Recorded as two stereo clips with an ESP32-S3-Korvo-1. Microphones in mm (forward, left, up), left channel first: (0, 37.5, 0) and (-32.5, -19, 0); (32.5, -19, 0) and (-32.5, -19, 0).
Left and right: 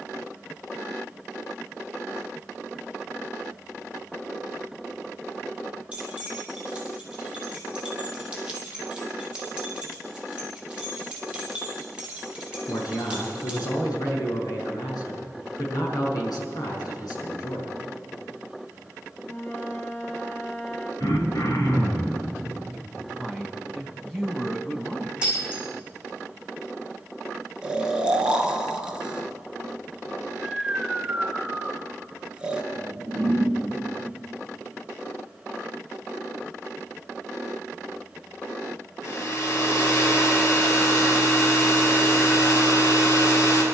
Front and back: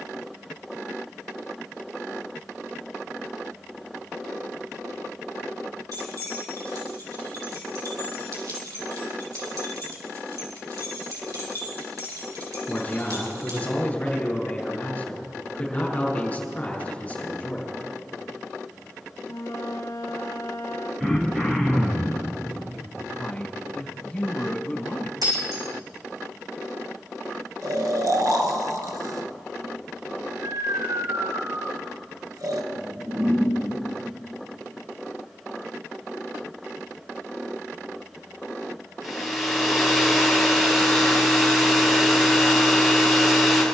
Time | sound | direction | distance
5.9 | keys jangling | 170° left | 4 m
12.7 | a man speaking | 70° left | 6 m
19.2 | a flute | 10° left | 1.9 m
21.0 | throat clearing | 95° left | 4 m
23.2 | a man speaking | 10° right | 1.0 m
25.2 | breaking glass | 170° left | 5.5 m
27.6 | snoring | 165° left | 1.3 m
32.7 | a whoosh | 145° left | 4 m
39.0 | a hair dryer | 95° left | 4.5 m